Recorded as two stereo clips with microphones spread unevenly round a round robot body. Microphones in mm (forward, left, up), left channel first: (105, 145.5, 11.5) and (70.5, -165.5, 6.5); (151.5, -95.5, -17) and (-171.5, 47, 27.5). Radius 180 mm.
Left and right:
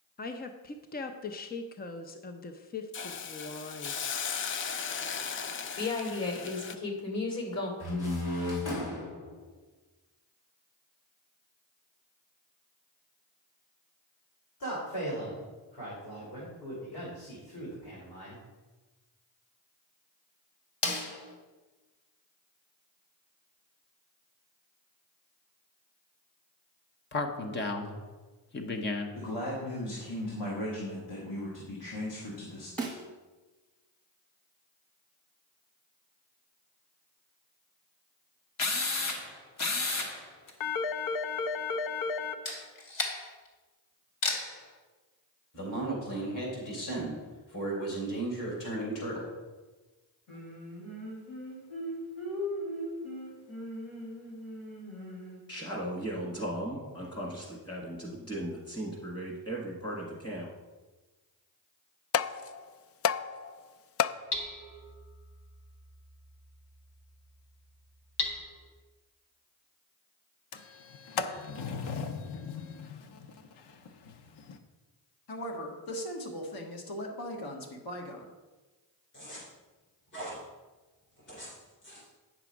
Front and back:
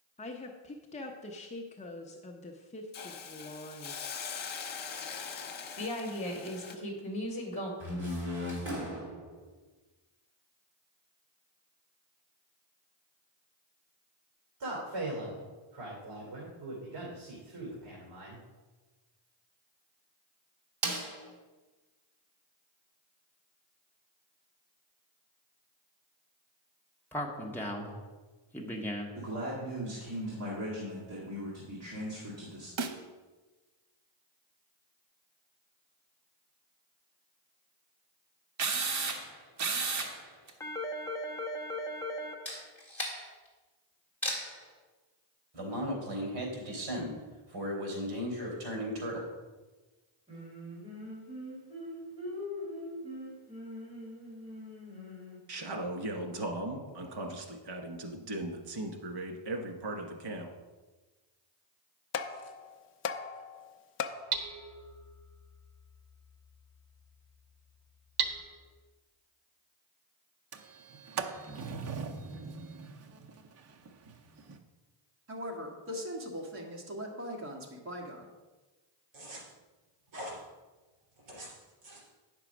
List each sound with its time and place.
0.2 s a woman speaking: 30° left, 0.6 m
2.9 s a hiss: 40° left, 0.5 m
5.8 s a woman speaking: 50° left, 2.5 m
7.8 s a door slam: 95° left, 3 m
14.6 s a man speaking: 115° left, 2.5 m
20.8 s a snare drum: 110° left, 2.0 m
27.1 s a man speaking: 50° left, 1.1 m
29.1 s a man speaking: 100° left, 1.9 m
32.8 s a snare drum: 170° left, 0.9 m
38.6 s a drill: 115° left, 1.2 m
40.6 s a phone ringing: 55° left, 0.6 m
42.5 s a camera shutter: 60° left, 2.5 m
45.5 s a man speaking: 125° left, 3 m
50.3 s singing: 85° left, 4.5 m
55.5 s a man speaking: 160° left, 1.5 m
62.1 s tapping: 35° left, 0.5 m
64.3 s hammering: 140° left, 1.1 m
70.5 s a sliding door: 105° left, 0.6 m
75.3 s a woman speaking: 100° left, 1.5 m
79.1 s a zipper: 145° left, 3.5 m